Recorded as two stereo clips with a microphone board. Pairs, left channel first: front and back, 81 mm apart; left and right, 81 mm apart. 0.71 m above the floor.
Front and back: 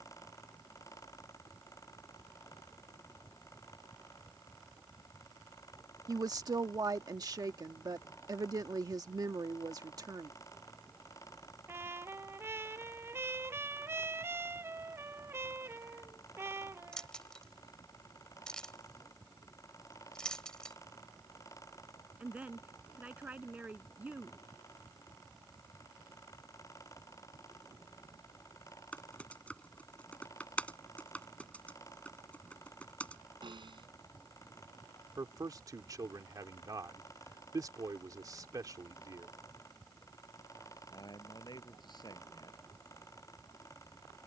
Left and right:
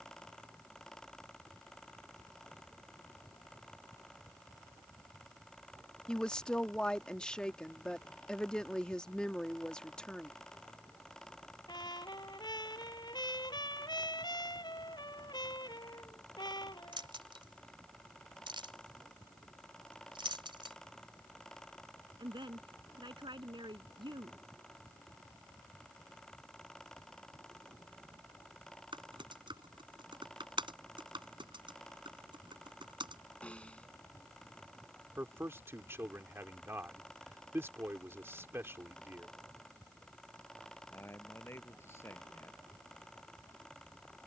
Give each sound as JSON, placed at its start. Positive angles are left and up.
{"t": 6.1, "sound": "a woman speaking", "azimuth_deg": 165}
{"t": 11.7, "sound": "a trumpet", "azimuth_deg": 120}
{"t": 16.9, "sound": "keys jangling", "azimuth_deg": -80}
{"t": 22.2, "sound": "a woman speaking", "azimuth_deg": -105}
{"t": 28.9, "sound": "typing on a keyboard", "azimuth_deg": -75}
{"t": 33.4, "sound": "a snare drum", "azimuth_deg": 165}
{"t": 35.2, "sound": "a man speaking", "azimuth_deg": -145}
{"t": 40.9, "sound": "a man speaking", "azimuth_deg": 30}